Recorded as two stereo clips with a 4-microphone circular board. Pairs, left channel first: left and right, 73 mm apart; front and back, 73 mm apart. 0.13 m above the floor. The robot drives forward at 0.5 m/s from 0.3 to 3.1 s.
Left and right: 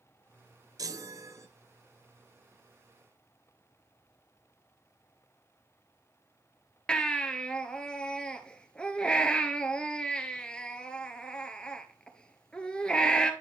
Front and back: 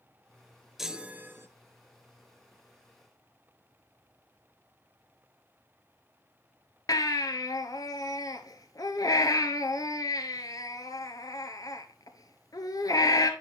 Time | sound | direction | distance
0.8 | a chime | 95° right | 0.5 m
6.9 | a baby crying | 15° left | 0.8 m